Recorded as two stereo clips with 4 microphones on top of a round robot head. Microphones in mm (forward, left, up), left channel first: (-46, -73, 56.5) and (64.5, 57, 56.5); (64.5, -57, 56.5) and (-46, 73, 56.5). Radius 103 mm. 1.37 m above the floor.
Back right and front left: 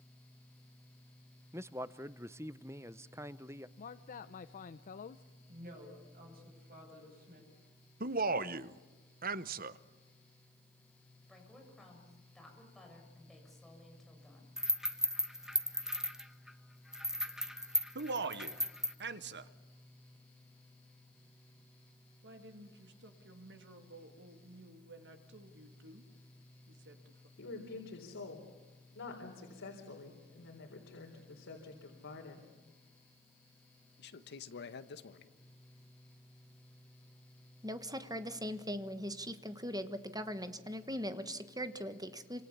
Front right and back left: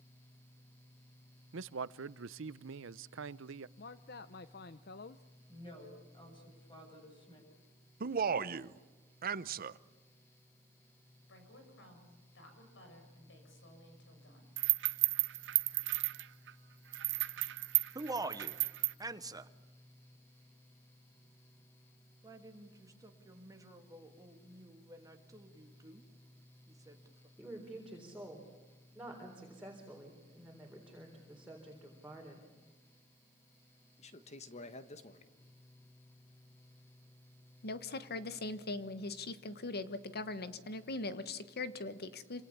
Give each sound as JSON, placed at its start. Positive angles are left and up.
{"t": 1.5, "sound": "a man speaking", "azimuth_deg": 125, "distance_m": 0.5}
{"t": 3.8, "sound": "a man speaking", "azimuth_deg": -85, "distance_m": 0.6}
{"t": 5.5, "sound": "a woman speaking", "azimuth_deg": 15, "distance_m": 9.5}
{"t": 8.0, "sound": "a man speaking", "azimuth_deg": 90, "distance_m": 0.8}
{"t": 11.3, "sound": "a woman speaking", "azimuth_deg": -40, "distance_m": 7.5}
{"t": 14.6, "sound": "a rattle", "azimuth_deg": 135, "distance_m": 0.8}
{"t": 17.9, "sound": "a man speaking", "azimuth_deg": 60, "distance_m": 1.3}
{"t": 22.2, "sound": "a woman speaking", "azimuth_deg": 60, "distance_m": 3.0}
{"t": 27.4, "sound": "a woman speaking", "azimuth_deg": -145, "distance_m": 4.0}
{"t": 34.0, "sound": "a man speaking", "azimuth_deg": -105, "distance_m": 1.4}
{"t": 37.6, "sound": "a woman speaking", "azimuth_deg": -20, "distance_m": 1.4}